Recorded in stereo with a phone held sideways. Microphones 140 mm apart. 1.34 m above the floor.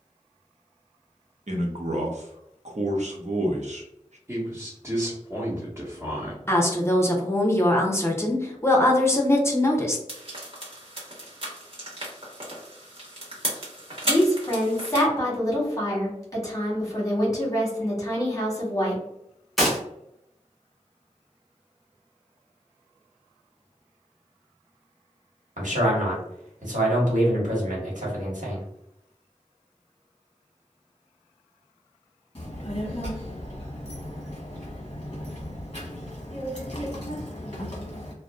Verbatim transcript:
in a gruff, coarse voice. He was disappointed to find. As to those of whom you are uncertain, will others omit to notice? These friends sat by the little fire a time before they went to rest in the tiny house of white. I'm sure I'm not, and so I don't believe in imprisonment except for the insane. I don't know.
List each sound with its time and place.
1.5 s a man speaking: 60° right (ahead or behind), 0.6 m
4.3 s a man speaking: 20° right (ahead or behind), 0.7 m
6.5 s a woman speaking: 20° left (ahead or behind), 0.6 m
10.1 s frying: 45° right (ahead or behind), 0.9 m
14.1 s a woman speaking: 25° left (ahead or behind), 1.1 m
19.6 s a gunshot: centre (ahead or behind), 0.9 m
25.6 s a man speaking: 75° right (ahead or behind), 1.2 m
32.4 s a child speaking: 45° left (ahead or behind), 0.8 m